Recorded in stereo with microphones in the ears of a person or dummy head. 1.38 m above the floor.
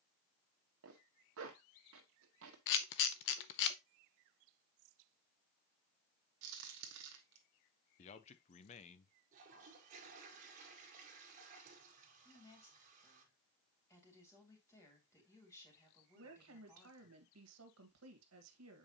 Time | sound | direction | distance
0.8 | a zipper | 75° right (ahead or behind) | 1.6 m
2.7 | a camera shutter | 65° left (ahead or behind) | 0.6 m
6.4 | a crack | 80° right | 1.4 m
8.0 | a man speaking | 35° left (ahead or behind) | 0.8 m
9.3 | a toilet flushing | 40° right (ahead or behind) | 1.9 m
12.2 | a woman speaking | 15° left (ahead or behind) | 3 m
16.1 | a woman speaking | 80° right | 1.7 m